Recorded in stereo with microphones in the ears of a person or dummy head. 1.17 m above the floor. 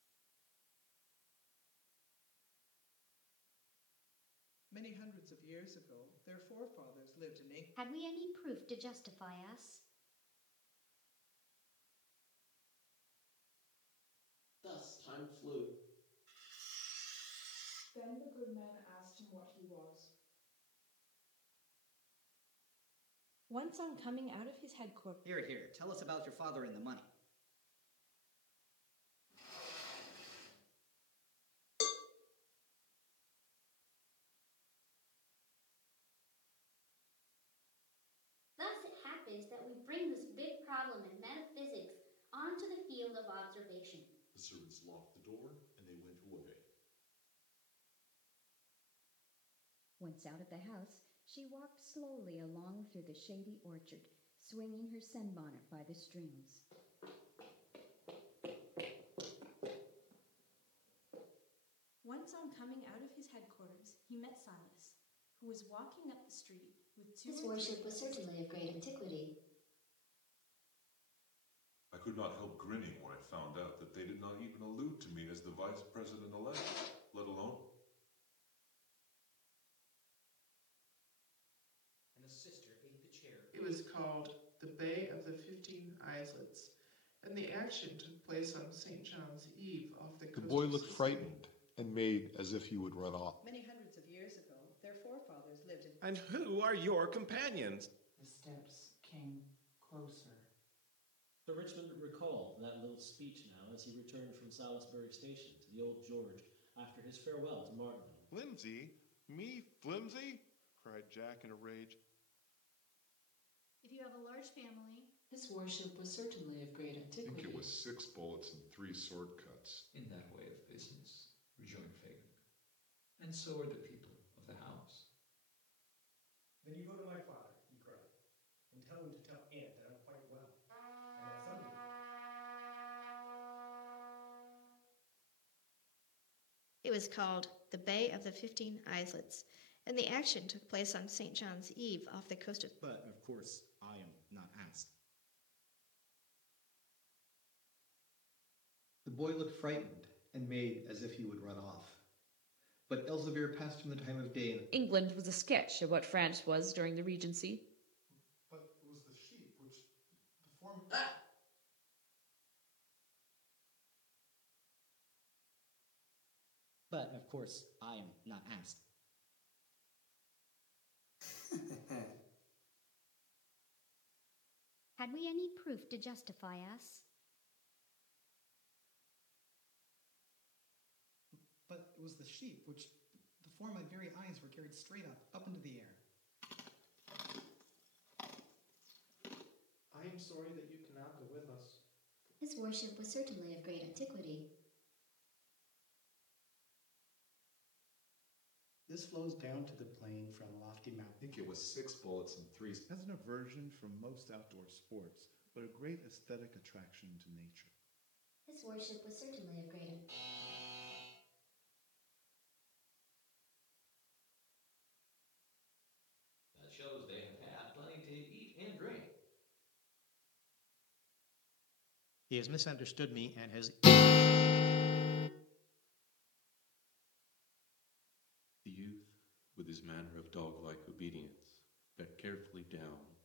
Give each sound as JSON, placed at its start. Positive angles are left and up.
{"t": 4.7, "sound": "a woman speaking", "side_deg": 65, "distance_m": 2.0}
{"t": 7.8, "sound": "a woman speaking", "side_deg": 0, "distance_m": 1.8}
{"t": 14.6, "sound": "a woman speaking", "side_deg": 30, "distance_m": 3.0}
{"t": 16.3, "sound": "cutlery clinking", "side_deg": -60, "distance_m": 2.5}
{"t": 17.9, "sound": "a woman speaking", "side_deg": 40, "distance_m": 3.5}
{"t": 23.5, "sound": "a woman speaking", "side_deg": -25, "distance_m": 1.0}
{"t": 25.2, "sound": "a man speaking", "side_deg": -60, "distance_m": 1.4}
{"t": 29.3, "sound": "a sliding door", "side_deg": 20, "distance_m": 5.0}
{"t": 31.8, "sound": "a cowbell", "side_deg": 50, "distance_m": 0.9}
{"t": 38.6, "sound": "a woman speaking", "side_deg": -20, "distance_m": 4.0}
{"t": 44.3, "sound": "a man speaking", "side_deg": 80, "distance_m": 4.0}
{"t": 50.0, "sound": "a woman speaking", "side_deg": 0, "distance_m": 0.9}
{"t": 56.7, "sound": "running footsteps", "side_deg": 30, "distance_m": 3.0}
{"t": 62.0, "sound": "a woman speaking", "side_deg": 60, "distance_m": 2.0}
{"t": 67.3, "sound": "a woman speaking", "side_deg": 25, "distance_m": 3.5}
{"t": 71.9, "sound": "a man speaking", "side_deg": 65, "distance_m": 2.5}
{"t": 76.5, "sound": "a gunshot", "side_deg": 55, "distance_m": 1.7}
{"t": 82.2, "sound": "a man speaking", "side_deg": 75, "distance_m": 7.0}
{"t": 83.5, "sound": "a woman speaking", "side_deg": -80, "distance_m": 3.5}
{"t": 90.4, "sound": "a man speaking", "side_deg": 30, "distance_m": 0.7}
{"t": 93.4, "sound": "a woman speaking", "side_deg": 60, "distance_m": 5.5}
{"t": 96.0, "sound": "a man speaking", "side_deg": -40, "distance_m": 0.7}
{"t": 98.2, "sound": "a woman speaking", "side_deg": 5, "distance_m": 7.0}
{"t": 101.5, "sound": "a man speaking", "side_deg": -65, "distance_m": 1.9}
{"t": 108.3, "sound": "a man speaking", "side_deg": 60, "distance_m": 0.8}
{"t": 113.8, "sound": "a woman speaking", "side_deg": 70, "distance_m": 2.5}
{"t": 115.3, "sound": "a woman speaking", "side_deg": 40, "distance_m": 2.5}
{"t": 117.2, "sound": "a man speaking", "side_deg": -5, "distance_m": 1.7}
{"t": 119.9, "sound": "a man speaking", "side_deg": 50, "distance_m": 3.5}
{"t": 126.6, "sound": "a man speaking", "side_deg": -60, "distance_m": 7.0}
{"t": 130.7, "sound": "a trumpet", "side_deg": -65, "distance_m": 5.0}
{"t": 136.8, "sound": "a woman speaking", "side_deg": 50, "distance_m": 0.6}
{"t": 142.8, "sound": "a man speaking", "side_deg": -55, "distance_m": 1.0}
{"t": 149.1, "sound": "a man speaking", "side_deg": 0, "distance_m": 1.6}
{"t": 154.7, "sound": "a woman speaking", "side_deg": -45, "distance_m": 0.5}
{"t": 158.1, "sound": "a man speaking", "side_deg": -20, "distance_m": 6.0}
{"t": 160.9, "sound": "a shout", "side_deg": 75, "distance_m": 4.0}
{"t": 166.9, "sound": "a man speaking", "side_deg": -25, "distance_m": 0.9}
{"t": 171.2, "sound": "laughter", "side_deg": 75, "distance_m": 1.7}
{"t": 175.0, "sound": "a woman speaking", "side_deg": 20, "distance_m": 0.5}
{"t": 181.3, "sound": "a man speaking", "side_deg": -40, "distance_m": 1.3}
{"t": 186.4, "sound": "chewing", "side_deg": 15, "distance_m": 1.5}
{"t": 189.9, "sound": "a man speaking", "side_deg": 55, "distance_m": 3.0}
{"t": 192.4, "sound": "a woman speaking", "side_deg": -45, "distance_m": 2.5}
{"t": 198.9, "sound": "a man speaking", "side_deg": 80, "distance_m": 3.0}
{"t": 201.2, "sound": "a man speaking", "side_deg": 75, "distance_m": 8.5}
{"t": 202.9, "sound": "a man speaking", "side_deg": -40, "distance_m": 0.6}
{"t": 208.5, "sound": "a woman speaking", "side_deg": 15, "distance_m": 6.5}
{"t": 210.1, "sound": "a buzzer", "side_deg": -15, "distance_m": 3.0}
{"t": 216.5, "sound": "a man speaking", "side_deg": 50, "distance_m": 4.5}
{"t": 222.3, "sound": "a man speaking", "side_deg": 85, "distance_m": 0.5}
{"t": 223.8, "sound": "a guitar", "side_deg": 35, "distance_m": 0.5}
{"t": 228.7, "sound": "a man speaking", "side_deg": 40, "distance_m": 1.0}